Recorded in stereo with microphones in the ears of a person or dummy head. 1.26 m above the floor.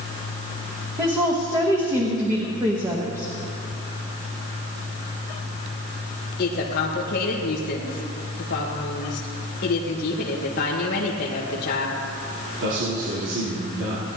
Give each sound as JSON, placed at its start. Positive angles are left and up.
{"t": 1.0, "sound": "a woman speaking", "side_deg": -15, "distance_m": 1.2}
{"t": 6.4, "sound": "a woman speaking", "side_deg": 55, "distance_m": 1.4}
{"t": 12.6, "sound": "a man speaking", "side_deg": -65, "distance_m": 3.5}